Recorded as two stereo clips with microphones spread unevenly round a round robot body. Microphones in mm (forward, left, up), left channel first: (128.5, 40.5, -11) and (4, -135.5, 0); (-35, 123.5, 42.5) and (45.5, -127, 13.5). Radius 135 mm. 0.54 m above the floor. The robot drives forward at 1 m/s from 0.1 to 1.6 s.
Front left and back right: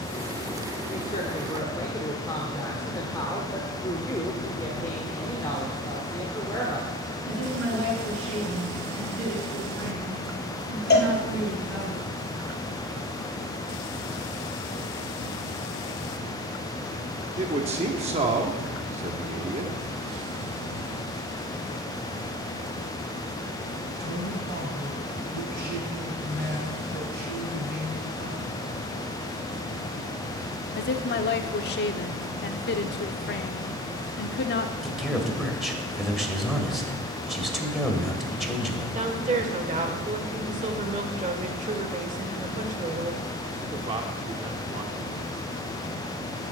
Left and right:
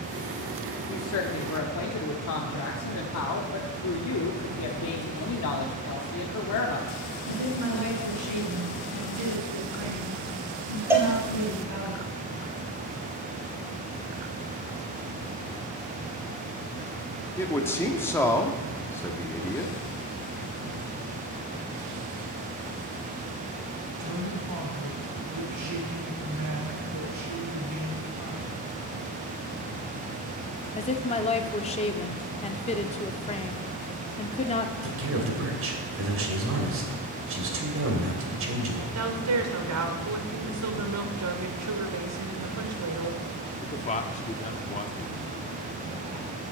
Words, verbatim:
We certainly were acquainted with Comcast and how, but through you, we have gained any knowledge about safer warehouse. I give my life for shame. I did it for Frank. I cannot do it without it. It would seem so, said the idiot. As if my life were shaven and fitted to a frame, and could not take care of the birch, for though she is honest, she is too young not to be changeable. Downstairs, no doubt, looking at the silver milk jug and sugar basin and the punch ladle. The box we want to watch.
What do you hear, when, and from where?
0.9 s a woman speaking: 80° left, 1.1 m; by 6.9 s 130° left, 1.2 m
7.2 s a woman speaking: 100° right, 6.5 m
10.9 s a cowbell: 10° left, 2 m
17.4 s a man speaking: 165° right, 1.3 m
23.9 s a man speaking: 85° right, 4 m
30.8 s a woman speaking: 40° left, 0.9 m
34.8 s a man speaking: 35° right, 2.5 m
39.0 s a woman speaking: 70° right, 1.9 m
43.6 s a man speaking: 170° left, 0.8 m